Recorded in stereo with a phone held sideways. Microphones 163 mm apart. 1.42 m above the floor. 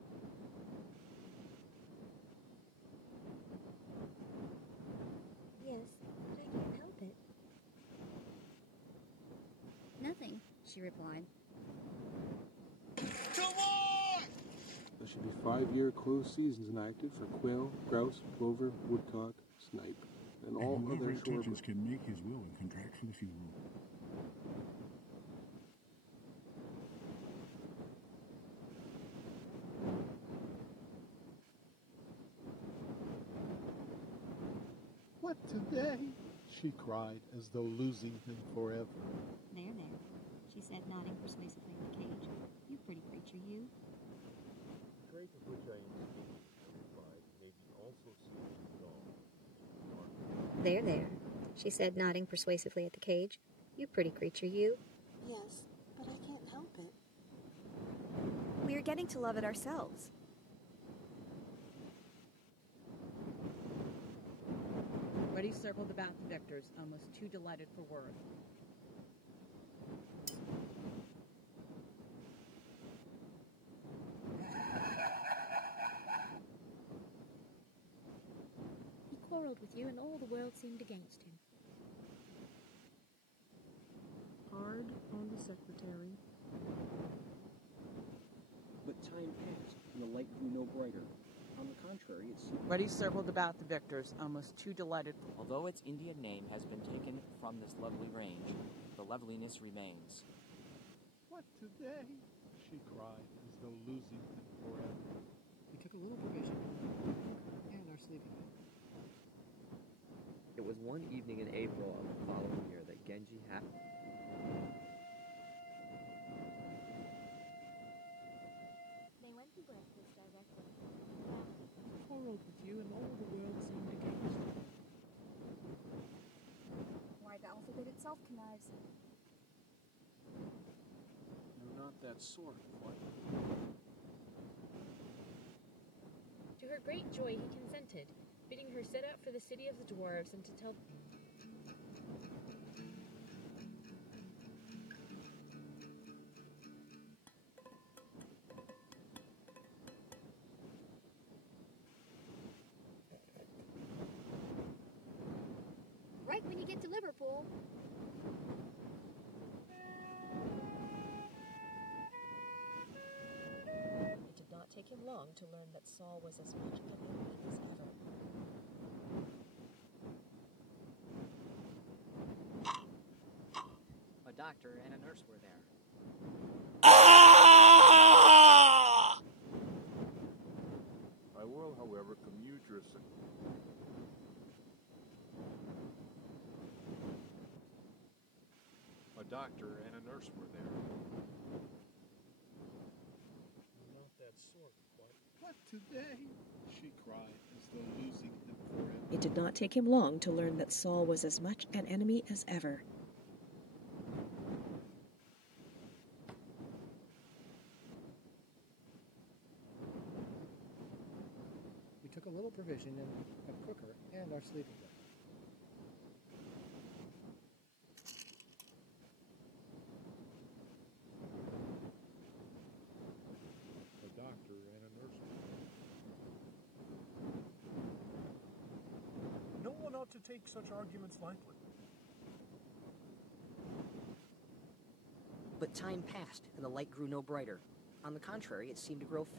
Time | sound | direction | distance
5.6 | a woman speaking | 75° left (ahead or behind) | ?
10.0 | a woman speaking | 85° left | ?
13.0 | a shout | 65° left (ahead or behind) | ?
15.0 | a man speaking | 35° left (ahead or behind) | ?
20.6 | a man speaking | 60° left (ahead or behind) | ?
35.2 | a man speaking | 25° left (ahead or behind) | ?
39.5 | a woman speaking | 40° left (ahead or behind) | ?
45.0 | a man speaking | 30° right (ahead or behind) | ?
50.6 | a woman speaking | 80° right | ?
55.2 | a woman speaking | 25° left (ahead or behind) | ?
58.7 | a woman speaking | centre (ahead or behind) | ?
65.3 | a woman speaking | 70° left (ahead or behind) | ?
70.3 | cutlery clinking | 60° right (ahead or behind) | ?
74.4 | laughter | 75° right (ahead or behind) | ?
79.1 | a woman speaking | 80° left | ?
84.5 | a woman speaking | 30° left (ahead or behind) | ?
88.8 | a man speaking | 80° right | ?
92.7 | a woman speaking | 20° right (ahead or behind) | ?
95.4 | a man speaking | 35° left (ahead or behind) | ?
101.3 | a man speaking | 5° right (ahead or behind) | ?
105.7 | a man speaking | 65° left (ahead or behind) | ?
110.6 | a man speaking | 85° right | ?
113.7 | a flute | 75° left (ahead or behind) | ?
119.2 | a woman speaking | 30° left (ahead or behind) | ?
121.8 | a woman speaking | 70° right (ahead or behind) | ?
127.2 | a woman speaking | 20° right (ahead or behind) | ?
131.6 | a man speaking | 35° right (ahead or behind) | ?
136.6 | a woman speaking | 75° left (ahead or behind) | ?
140.9 | a guitar | 70° left (ahead or behind) | ?
147.3 | dishes clattering | 10° left (ahead or behind) | ?
153.0 | crumpling | 80° right | ?
156.3 | a woman speaking | 70° right (ahead or behind) | ?
159.7 | a flute | 60° right (ahead or behind) | ?
164.3 | a woman speaking | 35° right (ahead or behind) | ?
172.3 | ticking | centre (ahead or behind) | ?
174.2 | a man speaking | 5° right (ahead or behind) | ?
176.8 | a scream | 45° right (ahead or behind) | ?
181.3 | a man speaking | 25° right (ahead or behind) | ?
189.2 | a man speaking | centre (ahead or behind) | ?
193.7 | a man speaking | 60° left (ahead or behind) | ?
195.4 | a man speaking | 80° left | ?
199.1 | a woman speaking | 80° left | ?
206.3 | a drawer | 10° right (ahead or behind) | ?
212.0 | a man speaking | 65° left (ahead or behind) | ?
218.0 | a rattle | 20° right (ahead or behind) | ?
224.0 | a man speaking | 65° right (ahead or behind) | ?
229.6 | a man speaking | 15° right (ahead or behind) | ?
235.6 | a man speaking | centre (ahead or behind) | ?